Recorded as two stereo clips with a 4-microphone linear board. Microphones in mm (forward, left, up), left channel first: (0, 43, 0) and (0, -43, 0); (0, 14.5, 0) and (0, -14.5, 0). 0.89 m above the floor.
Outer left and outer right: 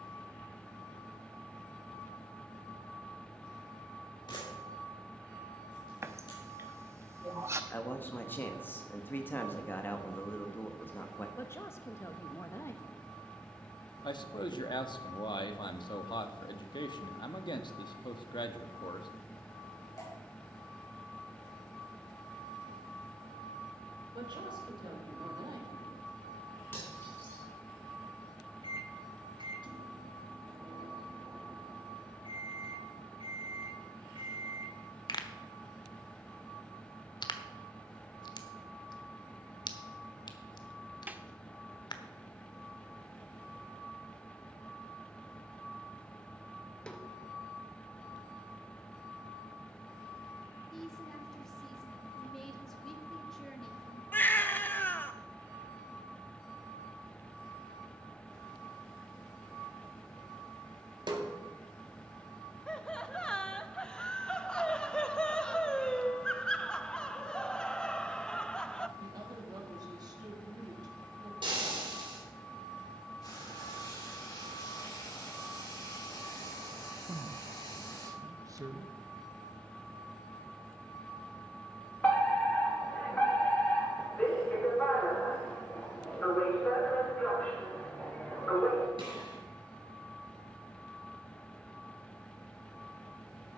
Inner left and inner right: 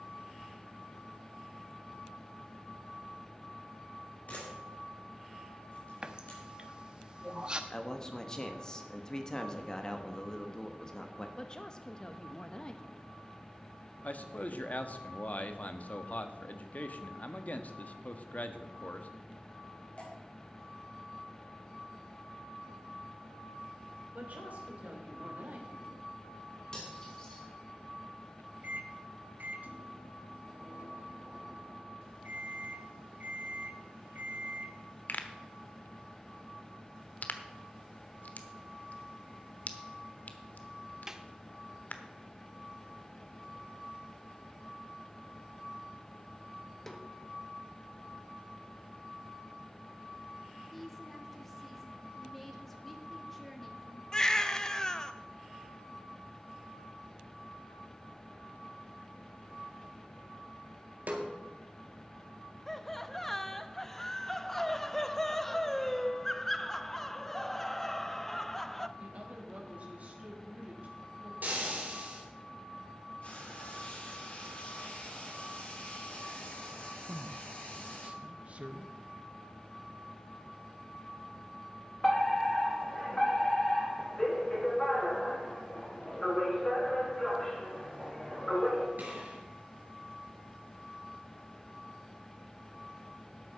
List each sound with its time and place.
4.3 s a camera shutter: 60° left (ahead or behind), 5 m
6.0 s a running tap: 30° right (ahead or behind), 0.9 m
7.7 s a man speaking: 25° left (ahead or behind), 1.3 m
11.4 s a woman speaking: 30° left (ahead or behind), 0.8 m
14.0 s a man speaking: 60° left (ahead or behind), 1.1 m
20.0 s dripping: 45° left (ahead or behind), 5.5 m
24.1 s a woman speaking: 65° right (ahead or behind), 3 m
26.7 s cutlery clinking: 25° left (ahead or behind), 5 m
28.6 s a microwave: 65° right (ahead or behind), 1.1 m
35.1 s a pop: 60° left (ahead or behind), 1.0 m
41.1 s a snare drum: 20° right (ahead or behind), 0.8 m
46.9 s a snare drum: 10° left (ahead or behind), 1.4 m
50.7 s a woman speaking: 5° left (ahead or behind), 1.8 m
54.1 s a baby crying: 20° left (ahead or behind), 0.7 m
61.1 s a snare drum: 65° right (ahead or behind), 2 m
62.7 s laughter: 10° left (ahead or behind), 0.7 m
69.0 s a woman speaking: 55° right (ahead or behind), 2 m
71.4 s frying: 70° right (ahead or behind), 3 m
73.2 s frying: 55° left (ahead or behind), 7.5 m
77.1 s a man speaking: 45° right (ahead or behind), 0.7 m
82.0 s a fire alarm: 15° left (ahead or behind), 3 m
89.0 s a gunshot: 75° right (ahead or behind), 4.5 m